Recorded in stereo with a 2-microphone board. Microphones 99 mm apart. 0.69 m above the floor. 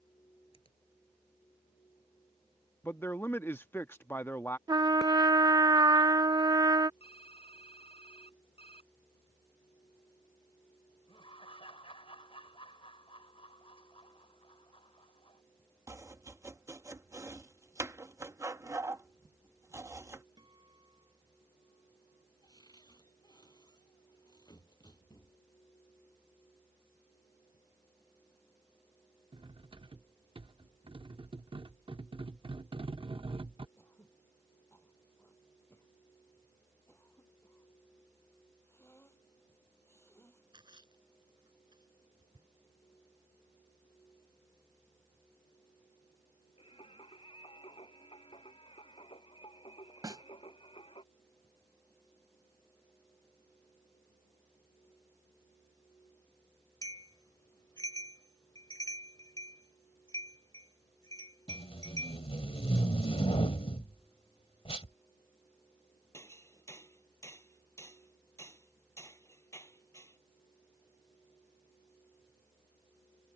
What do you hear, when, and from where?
0.5 s a finger snap: 65° left (ahead or behind)
2.8 s a man speaking: 20° left (ahead or behind)
4.7 s a trumpet: 45° right (ahead or behind)
7.0 s typing on a keyboard: 75° left (ahead or behind)
11.1 s laughter: 65° left (ahead or behind)
15.9 s chopping: 30° right (ahead or behind)
20.4 s a guitar: 50° right (ahead or behind)
22.4 s a cupboard door: 45° left (ahead or behind)
29.3 s cutlery clinking: 60° right (ahead or behind)
33.8 s throat clearing: 25° left (ahead or behind)
40.5 s a splash: 50° right (ahead or behind)
46.6 s singing: 65° left (ahead or behind)
50.0 s a snare drum: 40° right (ahead or behind)
56.8 s a bell: 40° left (ahead or behind)
61.5 s tape being pulled: 80° left
66.1 s hammering: 30° left (ahead or behind)